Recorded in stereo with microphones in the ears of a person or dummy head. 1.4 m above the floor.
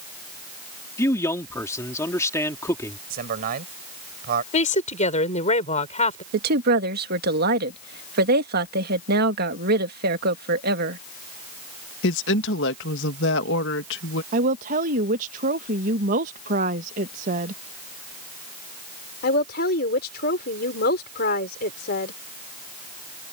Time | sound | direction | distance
1.0 | a man speaking | 15° left (ahead or behind) | ?
3.1 | a man speaking | 55° right (ahead or behind) | ?
4.5 | a woman speaking | 40° left (ahead or behind) | ?
6.3 | a woman speaking | 55° right (ahead or behind) | ?
12.0 | a woman speaking | 75° left (ahead or behind) | ?
14.3 | a woman speaking | 50° right (ahead or behind) | ?
19.2 | a woman speaking | 60° left (ahead or behind) | ?